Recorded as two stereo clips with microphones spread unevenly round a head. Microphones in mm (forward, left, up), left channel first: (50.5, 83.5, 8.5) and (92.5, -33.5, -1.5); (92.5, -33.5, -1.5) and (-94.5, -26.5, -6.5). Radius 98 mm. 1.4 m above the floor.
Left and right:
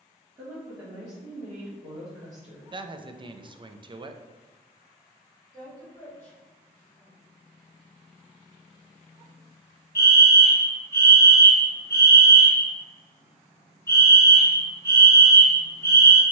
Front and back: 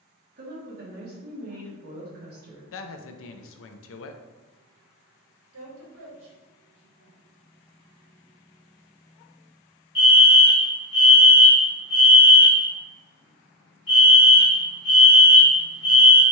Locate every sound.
0.4 s a woman speaking: 145° right, 1.8 m
2.7 s a woman speaking: 15° right, 0.5 m
5.5 s a woman speaking: 175° right, 1.6 m
9.9 s a fire alarm: 55° left, 1.5 m